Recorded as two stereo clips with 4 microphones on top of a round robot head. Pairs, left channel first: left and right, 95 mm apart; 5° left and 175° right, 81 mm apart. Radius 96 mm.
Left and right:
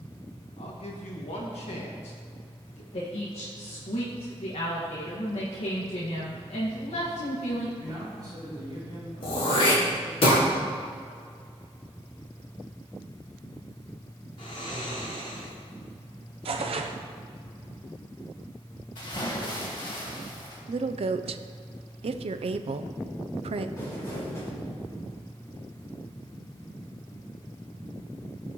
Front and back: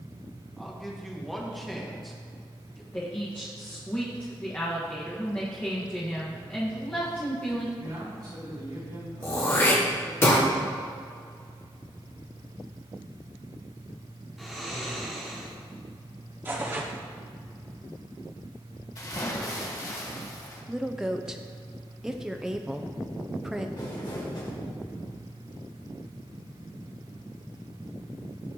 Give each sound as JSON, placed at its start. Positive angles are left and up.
{"t": 0.6, "sound": "a man speaking", "azimuth_deg": 95, "distance_m": 2.0}
{"t": 2.9, "sound": "a woman speaking", "azimuth_deg": 80, "distance_m": 1.7}
{"t": 7.8, "sound": "a man speaking", "azimuth_deg": -140, "distance_m": 3.5}
{"t": 9.2, "sound": "throat clearing", "azimuth_deg": 65, "distance_m": 2.5}
{"t": 14.4, "sound": "snoring", "azimuth_deg": 95, "distance_m": 1.1}
{"t": 16.4, "sound": "tearing paper", "azimuth_deg": -110, "distance_m": 0.7}
{"t": 19.0, "sound": "a splash", "azimuth_deg": 50, "distance_m": 1.9}
{"t": 20.7, "sound": "a woman speaking", "azimuth_deg": -90, "distance_m": 0.5}
{"t": 23.8, "sound": "crumpling", "azimuth_deg": 30, "distance_m": 3.5}